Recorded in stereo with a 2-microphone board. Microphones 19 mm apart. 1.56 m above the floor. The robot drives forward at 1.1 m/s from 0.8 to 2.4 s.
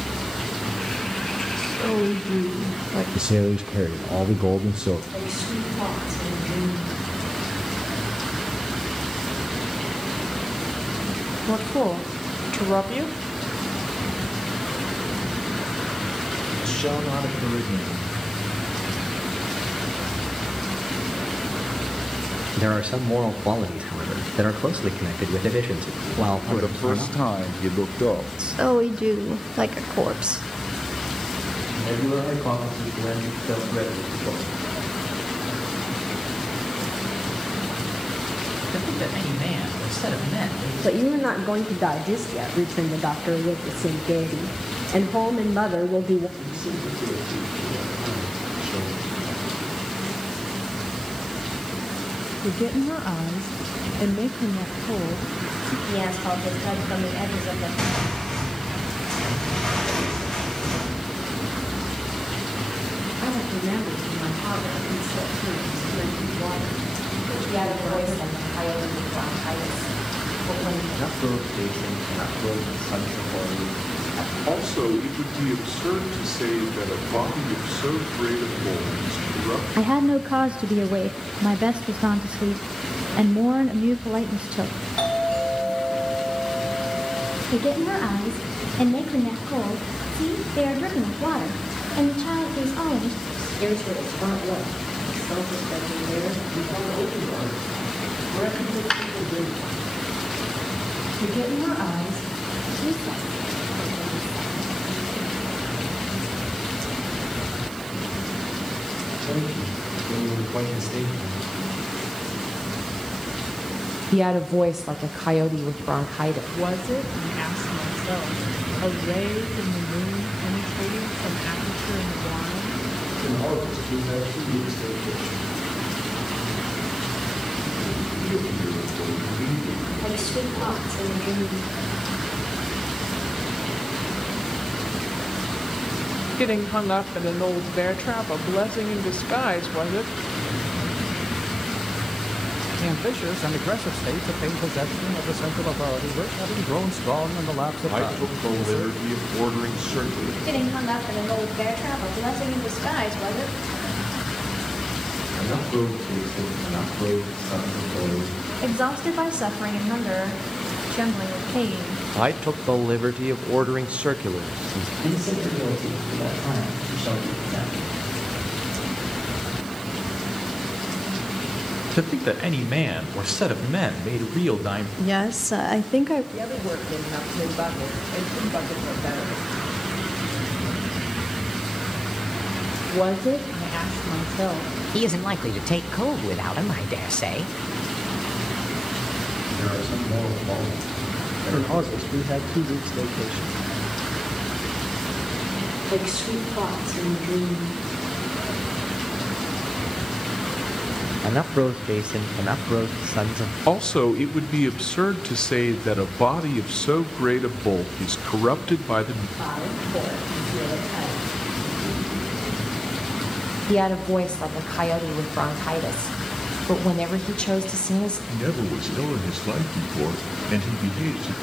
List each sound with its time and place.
1.6 s a woman speaking: 25° left (ahead or behind), 2.5 m; by 3.0 s 35° left (ahead or behind), 1.7 m
3.1 s a man speaking: 40° right (ahead or behind), 0.6 m
5.1 s a woman speaking: 15° right (ahead or behind), 9 m
11.5 s a woman speaking: 30° left (ahead or behind), 1.3 m
16.6 s a man speaking: 35° left (ahead or behind), 2 m
22.6 s a man speaking: 80° right, 1.2 m
26.5 s a man speaking: 80° left, 0.6 m
28.4 s a woman speaking: 55° right (ahead or behind), 0.8 m
31.8 s a man speaking: 60° left (ahead or behind), 2.5 m
38.7 s a man speaking: 25° left (ahead or behind), 3.5 m
40.8 s a woman speaking: 10° right (ahead or behind), 1.0 m
46.4 s a man speaking: 50° right (ahead or behind), 3.5 m
52.4 s a woman speaking: 50° left (ahead or behind), 0.6 m
55.9 s a woman speaking: 75° left (ahead or behind), 3 m
57.8 s tearing paper: 30° left (ahead or behind), 7 m
63.2 s a woman speaking: 15° right (ahead or behind), 3.5 m
67.5 s a woman speaking: 15° right (ahead or behind), 8.5 m
70.9 s a man speaking: 75° left (ahead or behind), 3 m
74.5 s a man speaking: 30° right (ahead or behind), 3.5 m
79.8 s a woman speaking: 70° right (ahead or behind), 0.6 m
85.0 s a doorbell: 60° left (ahead or behind), 5.5 m
87.5 s a woman speaking: 55° left (ahead or behind), 2 m
93.2 s a woman speaking: 55° left (ahead or behind), 8.5 m
96.5 s a man speaking: 85° left, 5 m
98.5 s a dropped coin: 35° left (ahead or behind), 2.5 m
101.2 s a woman speaking: 45° left (ahead or behind), 4 m
102.8 s a woman speaking: 40° right (ahead or behind), 3 m
109.3 s a man speaking: 25° right (ahead or behind), 4.5 m
114.1 s a woman speaking: 15° right (ahead or behind), 0.8 m
116.5 s a woman speaking: 25° left (ahead or behind), 1.0 m
123.2 s a man speaking: 15° right (ahead or behind), 8.5 m
128.2 s a man speaking: 45° left (ahead or behind), 5.5 m
130.0 s a woman speaking: 30° left (ahead or behind), 7 m
136.4 s a woman speaking: 80° left, 0.7 m
142.8 s a man speaking: 5° right (ahead or behind), 0.6 m
147.9 s a man speaking: 35° right (ahead or behind), 2 m
150.5 s a woman speaking: 40° left (ahead or behind), 2.5 m
155.4 s a man speaking: 70° left (ahead or behind), 3.5 m
158.6 s a woman speaking: 65° right (ahead or behind), 2.0 m
162.2 s a man speaking: 80° right, 0.7 m
165.0 s a man speaking: 5° right (ahead or behind), 4 m
171.9 s a man speaking: 25° right (ahead or behind), 1.3 m
175.0 s a woman speaking: 5° right (ahead or behind), 0.8 m
176.3 s a woman speaking: 85° right, 1.2 m
182.9 s a woman speaking: 35° left (ahead or behind), 1.0 m
184.9 s a man speaking: 50° left (ahead or behind), 0.7 m
189.5 s a man speaking: 10° right (ahead or behind), 3 m
191.5 s a man speaking: 60° right (ahead or behind), 1.0 m
195.9 s a woman speaking: 35° right (ahead or behind), 5 m
201.2 s a man speaking: 60° right (ahead or behind), 0.5 m
203.7 s a man speaking: 45° left (ahead or behind), 0.7 m
209.4 s a woman speaking: 15° right (ahead or behind), 3.5 m
213.7 s a woman speaking: 55° left (ahead or behind), 1.4 m
218.3 s a man speaking: 30° right (ahead or behind), 1.3 m